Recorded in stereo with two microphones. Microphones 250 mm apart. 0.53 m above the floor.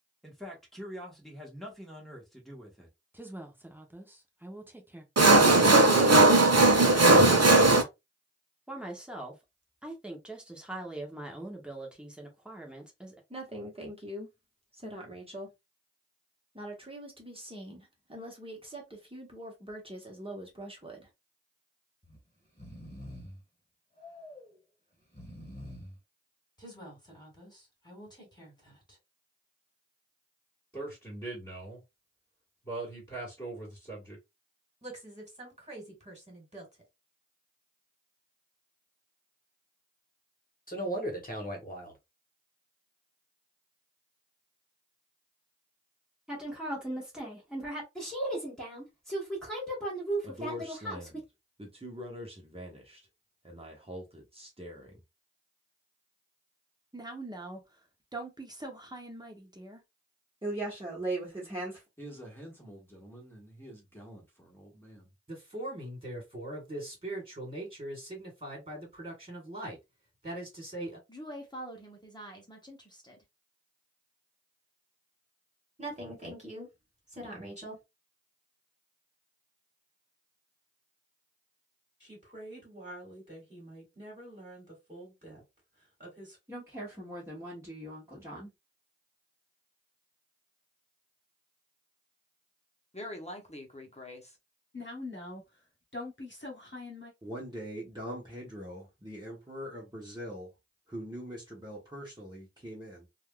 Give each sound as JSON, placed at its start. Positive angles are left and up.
{"t": 0.2, "sound": "a man speaking", "side_deg": 0, "distance_m": 1.1}
{"t": 3.1, "sound": "a woman speaking", "side_deg": -10, "distance_m": 0.7}
{"t": 5.2, "sound": "sawing", "side_deg": -80, "distance_m": 0.6}
{"t": 8.7, "sound": "a woman speaking", "side_deg": -5, "distance_m": 0.8}
{"t": 13.3, "sound": "a woman speaking", "side_deg": -25, "distance_m": 1.1}
{"t": 16.6, "sound": "a woman speaking", "side_deg": -20, "distance_m": 1.1}
{"t": 22.0, "sound": "snoring", "side_deg": 30, "distance_m": 1.7}
{"t": 26.6, "sound": "a woman speaking", "side_deg": 15, "distance_m": 1.9}
{"t": 30.7, "sound": "a man speaking", "side_deg": 15, "distance_m": 1.6}
{"t": 34.8, "sound": "a woman speaking", "side_deg": -25, "distance_m": 1.9}
{"t": 40.7, "sound": "a man speaking", "side_deg": 35, "distance_m": 1.2}
{"t": 46.3, "sound": "a woman speaking", "side_deg": -5, "distance_m": 1.2}
{"t": 48.0, "sound": "a woman speaking", "side_deg": 5, "distance_m": 1.5}
{"t": 50.2, "sound": "a man speaking", "side_deg": -25, "distance_m": 0.8}
{"t": 56.9, "sound": "a woman speaking", "side_deg": -15, "distance_m": 0.8}
{"t": 60.4, "sound": "a woman speaking", "side_deg": -20, "distance_m": 1.4}
{"t": 62.0, "sound": "a man speaking", "side_deg": 10, "distance_m": 1.5}
{"t": 65.3, "sound": "a man speaking", "side_deg": -25, "distance_m": 2.0}
{"t": 71.1, "sound": "a woman speaking", "side_deg": 15, "distance_m": 0.8}
{"t": 75.8, "sound": "a woman speaking", "side_deg": -30, "distance_m": 2.0}
{"t": 82.0, "sound": "a woman speaking", "side_deg": -30, "distance_m": 1.8}
{"t": 86.5, "sound": "a woman speaking", "side_deg": -10, "distance_m": 1.4}
{"t": 92.9, "sound": "a woman speaking", "side_deg": 25, "distance_m": 0.9}
{"t": 94.7, "sound": "a woman speaking", "side_deg": 50, "distance_m": 1.2}
{"t": 97.2, "sound": "a man speaking", "side_deg": -15, "distance_m": 0.9}